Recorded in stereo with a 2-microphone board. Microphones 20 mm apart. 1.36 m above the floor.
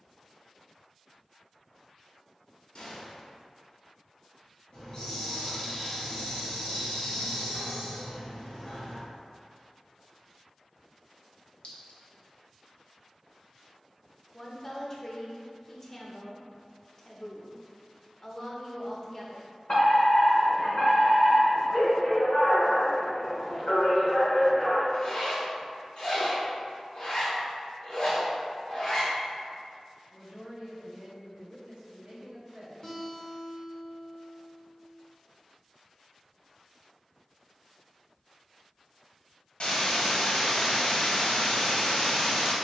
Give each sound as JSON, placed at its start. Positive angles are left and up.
{"t": 2.8, "sound": "a gunshot", "side_deg": 45, "distance_m": 1.6}
{"t": 4.7, "sound": "a hiss", "side_deg": 40, "distance_m": 1.7}
{"t": 11.6, "sound": "a clink", "side_deg": 75, "distance_m": 1.1}
{"t": 14.3, "sound": "a woman speaking", "side_deg": 25, "distance_m": 0.7}
{"t": 19.7, "sound": "a fire alarm", "side_deg": 40, "distance_m": 1.5}
{"t": 24.9, "sound": "a zipper", "side_deg": 45, "distance_m": 1.8}
{"t": 30.1, "sound": "a woman speaking", "side_deg": -55, "distance_m": 1.1}
{"t": 32.8, "sound": "a guitar", "side_deg": 20, "distance_m": 1.2}
{"t": 39.6, "sound": "a hiss", "side_deg": 60, "distance_m": 1.0}